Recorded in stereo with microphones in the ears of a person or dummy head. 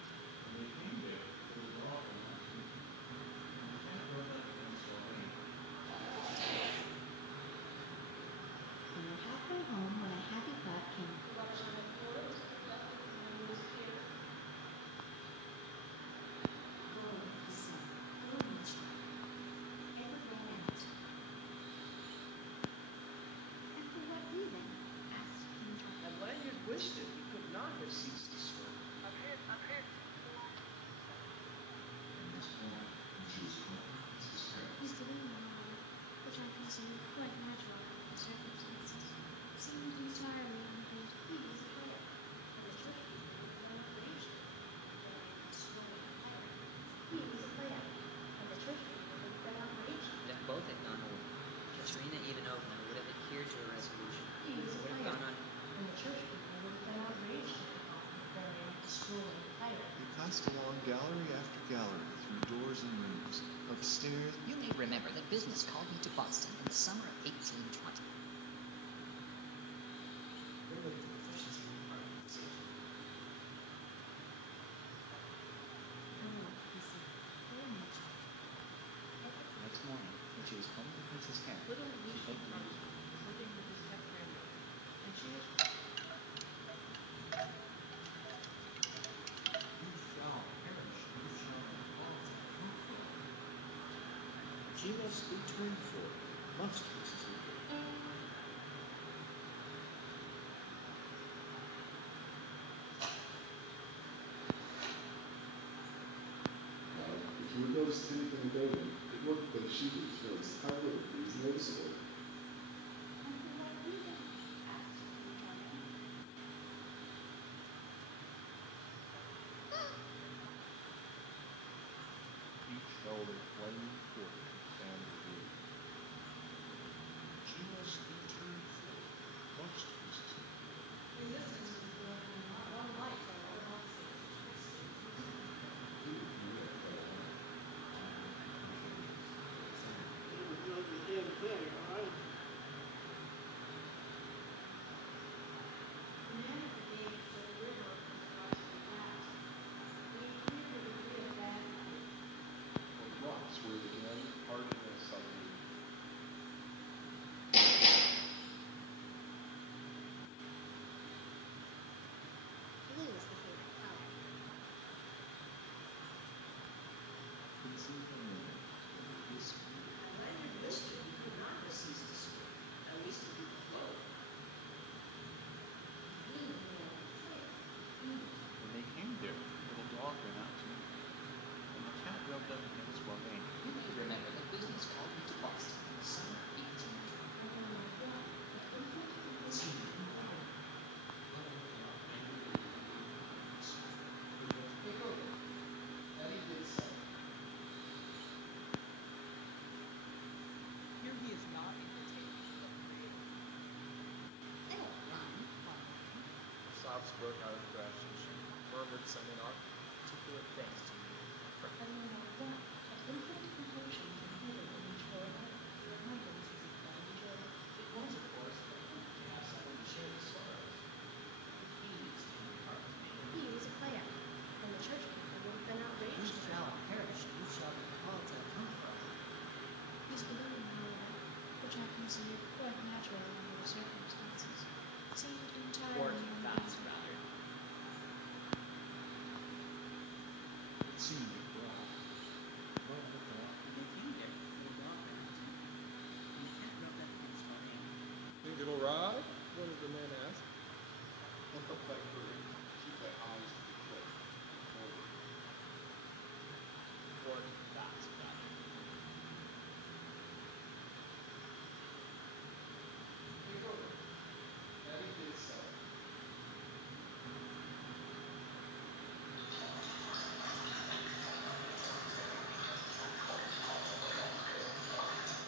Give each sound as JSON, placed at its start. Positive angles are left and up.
{"t": 0.4, "sound": "a man speaking", "side_deg": 60, "distance_m": 4.0}
{"t": 5.9, "sound": "a zipper", "side_deg": -40, "distance_m": 1.3}
{"t": 8.9, "sound": "a woman speaking", "side_deg": 30, "distance_m": 0.8}
{"t": 11.3, "sound": "a woman speaking", "side_deg": -35, "distance_m": 5.5}
{"t": 16.8, "sound": "a woman speaking", "side_deg": 65, "distance_m": 2.5}
{"t": 23.8, "sound": "a woman speaking", "side_deg": 40, "distance_m": 0.9}
{"t": 26.0, "sound": "a woman speaking", "side_deg": -10, "distance_m": 1.5}
{"t": 29.0, "sound": "a man speaking", "side_deg": -30, "distance_m": 0.6}
{"t": 32.2, "sound": "a man speaking", "side_deg": 65, "distance_m": 6.5}
{"t": 34.8, "sound": "a woman speaking", "side_deg": 60, "distance_m": 1.2}
{"t": 41.3, "sound": "a woman speaking", "side_deg": 70, "distance_m": 1.9}
{"t": 47.1, "sound": "a woman speaking", "side_deg": -15, "distance_m": 2.5}
{"t": 50.2, "sound": "a man speaking", "side_deg": -10, "distance_m": 0.9}
{"t": 54.4, "sound": "a woman speaking", "side_deg": -50, "distance_m": 5.0}
{"t": 60.0, "sound": "a man speaking", "side_deg": -75, "distance_m": 0.9}
{"t": 64.5, "sound": "a man speaking", "side_deg": -85, "distance_m": 0.8}
{"t": 70.7, "sound": "a man speaking", "side_deg": -50, "distance_m": 2.5}
{"t": 76.1, "sound": "a woman speaking", "side_deg": 55, "distance_m": 0.7}
{"t": 79.5, "sound": "a man speaking", "side_deg": -20, "distance_m": 0.8}
{"t": 81.7, "sound": "a woman speaking", "side_deg": 10, "distance_m": 1.9}
{"t": 85.6, "sound": "a chime", "side_deg": -45, "distance_m": 0.6}
{"t": 89.8, "sound": "a man speaking", "side_deg": 55, "distance_m": 1.2}
{"t": 94.8, "sound": "a man speaking", "side_deg": 40, "distance_m": 0.8}
{"t": 97.7, "sound": "a piano", "side_deg": -50, "distance_m": 2.0}
{"t": 103.0, "sound": "scissors", "side_deg": -30, "distance_m": 3.5}
{"t": 106.9, "sound": "a man speaking", "side_deg": -45, "distance_m": 2.5}
{"t": 113.2, "sound": "a woman speaking", "side_deg": -35, "distance_m": 2.0}
{"t": 119.7, "sound": "a squeak", "side_deg": 45, "distance_m": 0.5}
{"t": 122.7, "sound": "a man speaking", "side_deg": -15, "distance_m": 0.6}
{"t": 127.5, "sound": "a man speaking", "side_deg": -10, "distance_m": 1.3}
{"t": 131.1, "sound": "a woman speaking", "side_deg": -5, "distance_m": 5.0}
{"t": 132.7, "sound": "a woman speaking", "side_deg": 5, "distance_m": 1.8}
{"t": 136.0, "sound": "a man speaking", "side_deg": 80, "distance_m": 1.2}
{"t": 140.3, "sound": "a man speaking", "side_deg": 5, "distance_m": 0.6}
{"t": 146.3, "sound": "a woman speaking", "side_deg": -25, "distance_m": 3.5}
{"t": 153.0, "sound": "a man speaking", "side_deg": -10, "distance_m": 2.0}
{"t": 157.5, "sound": "hammering", "side_deg": 30, "distance_m": 1.6}
{"t": 162.9, "sound": "a woman speaking", "side_deg": -50, "distance_m": 0.6}
{"t": 167.6, "sound": "a man speaking", "side_deg": 55, "distance_m": 1.3}
{"t": 170.0, "sound": "a woman speaking", "side_deg": 70, "distance_m": 4.0}
{"t": 176.1, "sound": "a woman speaking", "side_deg": 20, "distance_m": 7.0}
{"t": 178.6, "sound": "a man speaking", "side_deg": 5, "distance_m": 0.6}
{"t": 183.6, "sound": "a man speaking", "side_deg": 20, "distance_m": 1.6}
{"t": 187.4, "sound": "a woman speaking", "side_deg": 80, "distance_m": 3.0}
{"t": 189.4, "sound": "a man speaking", "side_deg": 55, "distance_m": 4.0}
{"t": 194.8, "sound": "a woman speaking", "side_deg": -10, "distance_m": 5.5}
{"t": 201.0, "sound": "a woman speaking", "side_deg": 50, "distance_m": 0.6}
{"t": 204.7, "sound": "a woman speaking", "side_deg": -55, "distance_m": 1.2}
{"t": 206.7, "sound": "a man speaking", "side_deg": -15, "distance_m": 0.8}
{"t": 211.8, "sound": "a woman speaking", "side_deg": -30, "distance_m": 1.9}
{"t": 217.8, "sound": "a man speaking", "side_deg": -30, "distance_m": 3.5}
{"t": 223.3, "sound": "a woman speaking", "side_deg": -55, "distance_m": 1.3}
{"t": 226.1, "sound": "a man speaking", "side_deg": -65, "distance_m": 1.3}
{"t": 230.1, "sound": "a woman speaking", "side_deg": 35, "distance_m": 1.0}
{"t": 235.9, "sound": "a man speaking", "side_deg": 35, "distance_m": 0.6}
{"t": 240.9, "sound": "a man speaking", "side_deg": -55, "distance_m": 1.0}
{"t": 243.6, "sound": "a man speaking", "side_deg": 55, "distance_m": 0.8}
{"t": 248.4, "sound": "a woman speaking", "side_deg": -25, "distance_m": 0.6}
{"t": 251.5, "sound": "a man speaking", "side_deg": -20, "distance_m": 2.0}
{"t": 257.2, "sound": "a man speaking", "side_deg": -40, "distance_m": 1.1}
{"t": 263.4, "sound": "a woman speaking", "side_deg": -15, "distance_m": 5.0}
{"t": 269.4, "sound": "a running tap", "side_deg": 20, "distance_m": 4.5}